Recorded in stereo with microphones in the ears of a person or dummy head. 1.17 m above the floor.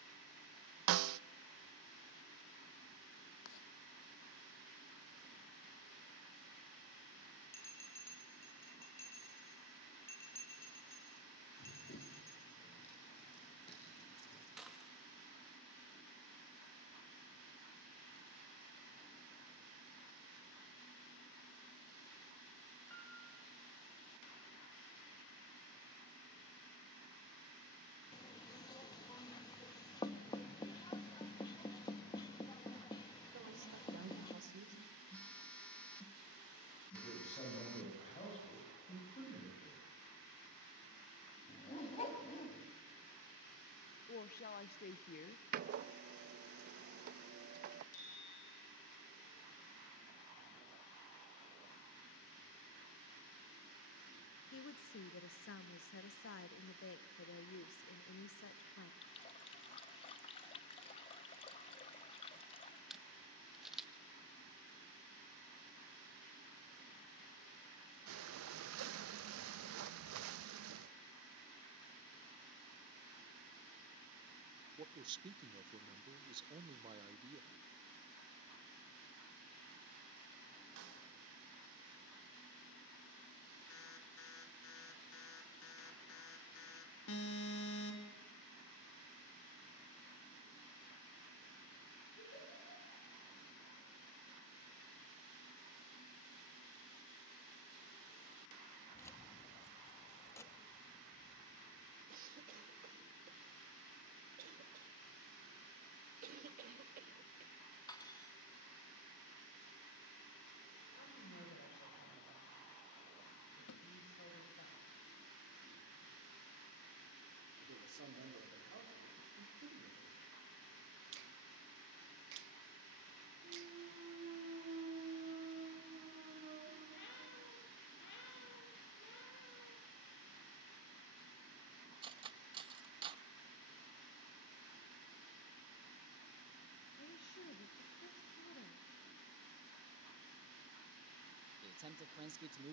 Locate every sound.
0.9 s a snare drum: 85° right, 0.5 m
3.5 s writing: 65° left (ahead or behind), 1.3 m
7.5 s a bell: 10° left (ahead or behind), 7.5 m
11.6 s running footsteps: 55° left (ahead or behind), 2.5 m; by 14.5 s 20° left (ahead or behind), 4 m
14.6 s dishes clattering: centre (ahead or behind), 0.7 m
22.9 s a piano: 5° left (ahead or behind), 9 m
28.1 s knocking: 20° left (ahead or behind), 0.8 m
33.3 s a woman speaking: 50° right (ahead or behind), 5 m
35.1 s a phone buzzing: 5° left (ahead or behind), 0.7 m
36.9 s a man speaking: 35° left (ahead or behind), 9 m
41.5 s a dog barking: 30° left (ahead or behind), 3.5 m
44.1 s a woman speaking: 45° left (ahead or behind), 0.6 m
45.5 s a door slam: 40° right (ahead or behind), 0.7 m
47.9 s a bicycle bell: 70° left (ahead or behind), 9 m
54.5 s a woman speaking: 60° left (ahead or behind), 0.8 m
59.0 s a running tap: 25° left (ahead or behind), 0.9 m
62.9 s a camera shutter: 5° right (ahead or behind), 1.4 m
68.1 s breathing: 85° right, 0.8 m
74.8 s a man speaking: 25° right (ahead or behind), 0.6 m
80.8 s a snare drum: 70° right (ahead or behind), 4.5 m
83.7 s an alarm: 65° left (ahead or behind), 3.5 m
87.1 s an alarm: 70° left (ahead or behind), 3 m
92.2 s a giggle: 55° left (ahead or behind), 9.5 m
98.9 s keys jangling: 10° left (ahead or behind), 1.0 m
102.1 s a cough: 55° right (ahead or behind), 1.9 m
107.9 s cutlery clinking: 20° left (ahead or behind), 1.5 m
110.9 s a woman speaking: 60° left (ahead or behind), 7.5 m
113.7 s a thud: 70° left (ahead or behind), 1.1 m
117.6 s a man speaking: 65° right (ahead or behind), 4 m
121.1 s a finger snap: 70° right (ahead or behind), 1.4 m
123.4 s a clunk: 50° right (ahead or behind), 0.9 m
126.9 s a cat meowing: 60° left (ahead or behind), 5 m
132.0 s cutlery clinking: 30° right (ahead or behind), 0.7 m
137.0 s a woman speaking: 50° left (ahead or behind), 1.1 m
141.6 s a man speaking: 25° right (ahead or behind), 0.5 m